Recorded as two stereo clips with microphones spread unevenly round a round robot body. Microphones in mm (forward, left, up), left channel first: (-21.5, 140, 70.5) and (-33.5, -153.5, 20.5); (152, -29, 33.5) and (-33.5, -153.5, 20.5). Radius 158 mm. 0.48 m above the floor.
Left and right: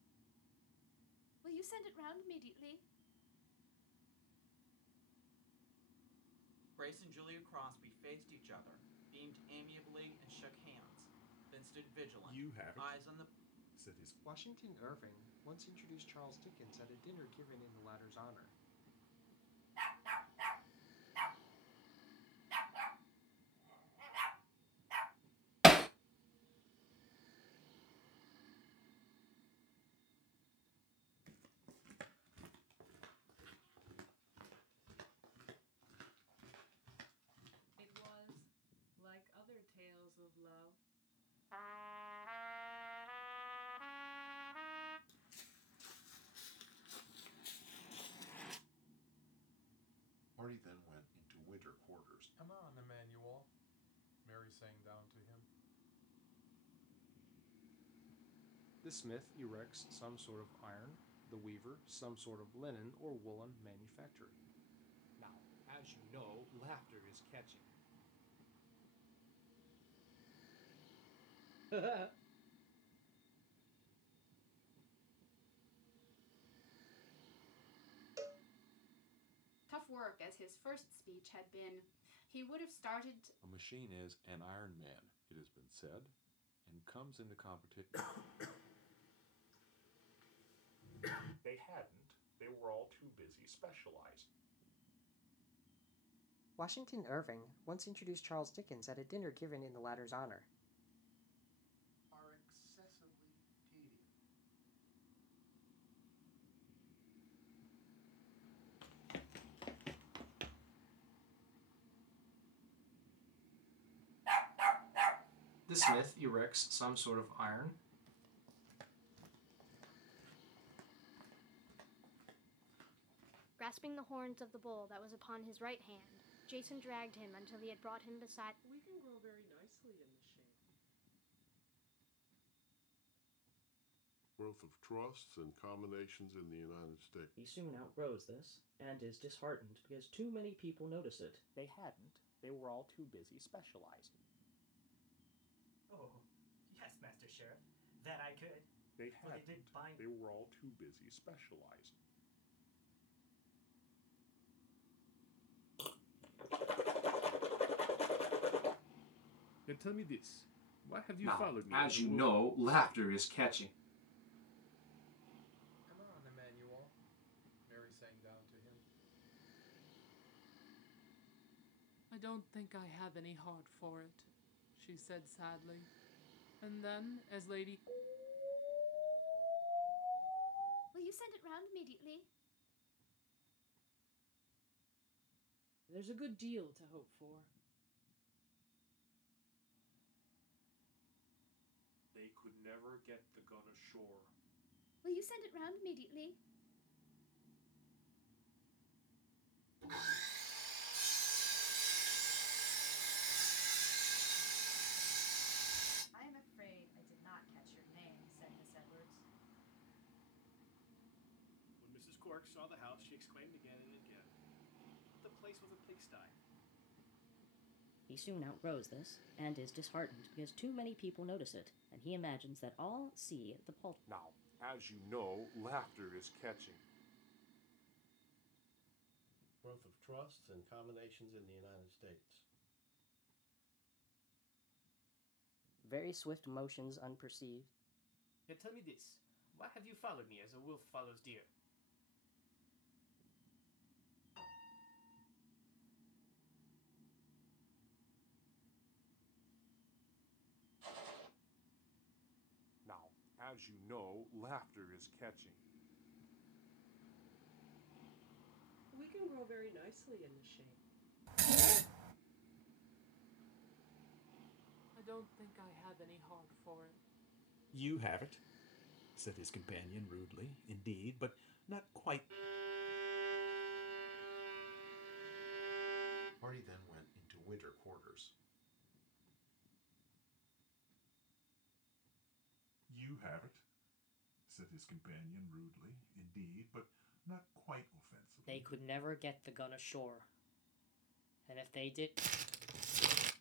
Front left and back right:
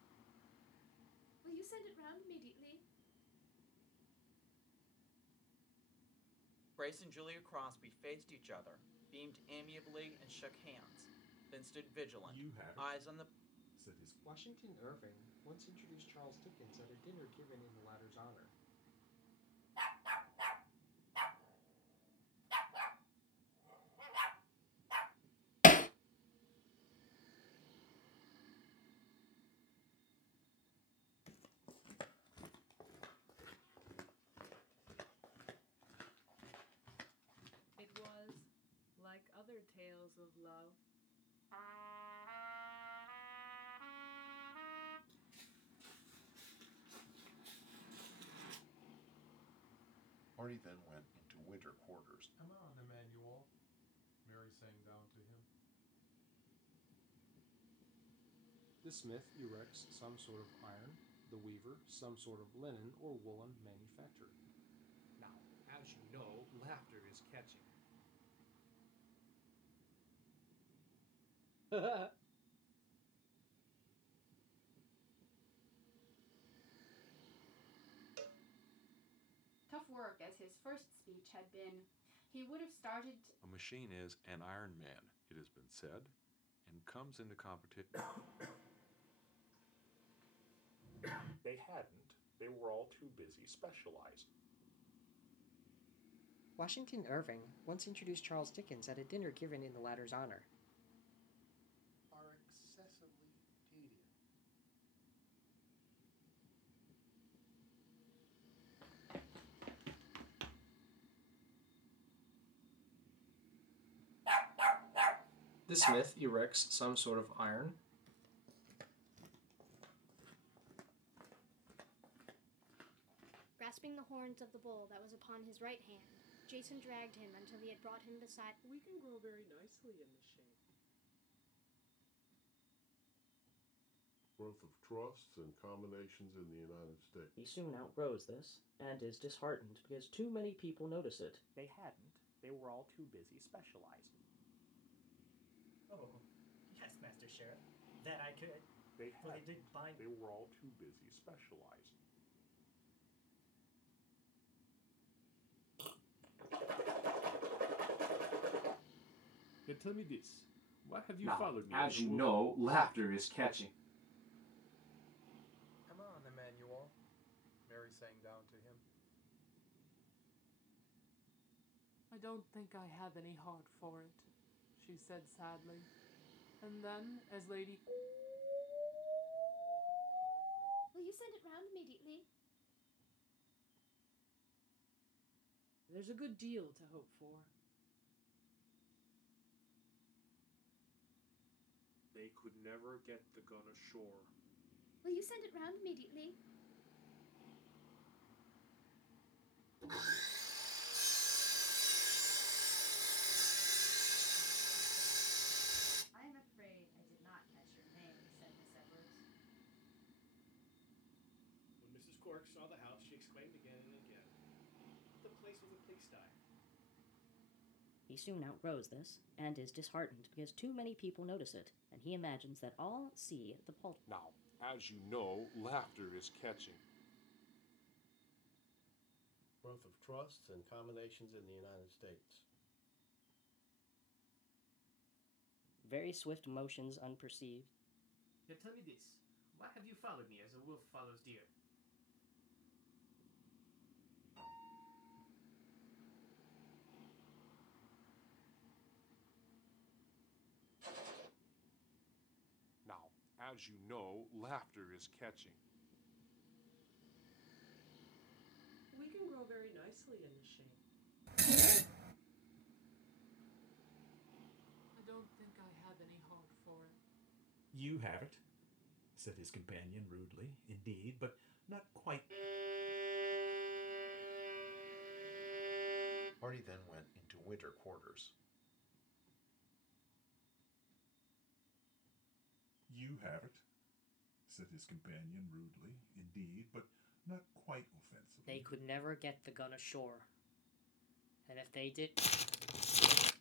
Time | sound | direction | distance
1.4 | a woman speaking | 85° left | 1.4 m
6.8 | a woman speaking | 60° right | 2 m
12.2 | a man speaking | 150° left | 1.6 m
14.2 | a man speaking | 95° left | 1.3 m
19.8 | a dog barking | 75° right | 4 m
25.6 | hammering | 15° right | 0.7 m
31.3 | footsteps | 25° right | 1.1 m
37.8 | a woman speaking | 65° right | 5 m
41.5 | a trumpet | straight behind | 0.8 m
45.1 | footsteps | 125° left | 2.5 m
50.4 | a man speaking | 65° right | 3 m
52.4 | a man speaking | 95° left | 2.5 m
58.8 | a man speaking | 155° right | 1.0 m
65.2 | a man speaking | 135° right | 1.7 m
71.7 | laughter | 100° right | 1.0 m
78.2 | a cowbell | 175° right | 0.6 m
79.7 | a woman speaking | 120° left | 3.5 m
83.4 | a man speaking | 60° right | 1.1 m
87.9 | a cough | 130° left | 2 m
91.4 | a man speaking | 75° right | 6 m
96.6 | a man speaking | straight ahead | 0.9 m
102.1 | a man speaking | 80° right | 6 m
108.8 | running footsteps | 115° left | 1.1 m
114.3 | a dog barking | 80° right | 3.5 m
115.7 | a man speaking | 80° right | 5.5 m
118.1 | footsteps | 110° right | 1.3 m
123.6 | a woman speaking | 160° right | 0.8 m
128.6 | a woman speaking | 75° right | 5.5 m
134.4 | a man speaking | 115° left | 1.2 m
137.4 | a woman speaking | 35° right | 1.3 m
141.6 | a man speaking | 170° left | 0.9 m
145.9 | a man speaking | 80° right | 6 m
149.0 | a man speaking | 115° left | 1.1 m
155.8 | a whoosh | 160° left | 2 m
159.7 | a man speaking | 60° left | 1.0 m
161.2 | a man speaking | 130° left | 4.5 m
165.9 | a man speaking | 45° right | 2.5 m
172.1 | a woman speaking | 110° left | 0.8 m
177.9 | an explosion | 130° left | 5.5 m
180.9 | a woman speaking | 100° left | 1.3 m
185.9 | a woman speaking | 130° right | 1.1 m
192.1 | a man speaking | 70° right | 5 m
195.0 | a woman speaking | 30° left | 1.2 m
199.8 | sawing | 75° right | 5.5 m
206.1 | a woman speaking | 125° left | 4 m
211.8 | a man speaking | 80° left | 1.7 m
218.1 | a woman speaking | 30° left | 0.7 m
224.1 | a man speaking | 25° right | 1.1 m
229.6 | a man speaking | 30° right | 2.5 m
235.8 | a man speaking | straight ahead | 0.7 m
238.5 | a man speaking | 155° left | 3 m
244.4 | a piano | 140° left | 3 m
250.8 | a gunshot | 95° right | 4 m
252.8 | a man speaking | 70° right | 0.9 m
258.9 | a woman speaking | 145° right | 2 m
261.3 | a zipper | 95° right | 0.8 m
264.9 | a woman speaking | 170° right | 2 m
267.7 | a man speaking | 160° left | 1.3 m
272.3 | a violin | 100° right | 1.7 m
276.4 | a man speaking | 50° right | 3 m
282.9 | a man speaking | 95° right | 2.5 m
288.5 | a man speaking | 25° left | 1.0 m
292.2 | crumpling | 35° right | 0.6 m